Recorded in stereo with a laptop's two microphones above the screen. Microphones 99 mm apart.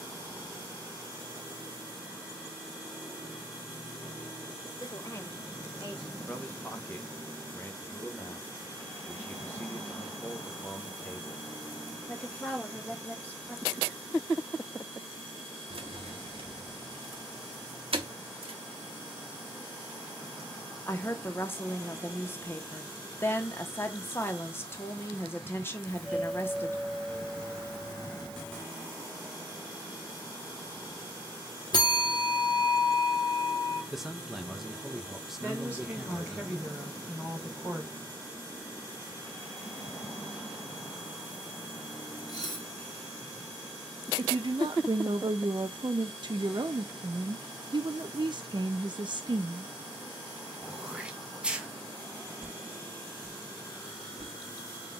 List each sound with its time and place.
4.8 s a woman speaking: 45° left (ahead or behind), 1.0 m; by 6.2 s 50° right (ahead or behind), 1.0 m
6.3 s a man speaking: 15° left (ahead or behind), 0.7 m
12.1 s a woman speaking: 15° left (ahead or behind), 0.9 m
15.7 s keys jangling: 65° right (ahead or behind), 0.6 m
20.9 s a woman speaking: 20° left (ahead or behind), 0.9 m
25.9 s a doorbell: 10° left (ahead or behind), 1.3 m
31.7 s a bell: 45° left (ahead or behind), 0.8 m
33.9 s a man speaking: 5° right (ahead or behind), 0.6 m
35.4 s a woman speaking: 15° right (ahead or behind), 1.8 m
42.3 s dishes clattering: 45° left (ahead or behind), 0.9 m
44.2 s a woman speaking: 50° right (ahead or behind), 0.5 m
50.6 s throat clearing: 10° right (ahead or behind), 0.6 m
52.4 s a whoosh: 75° right (ahead or behind), 0.5 m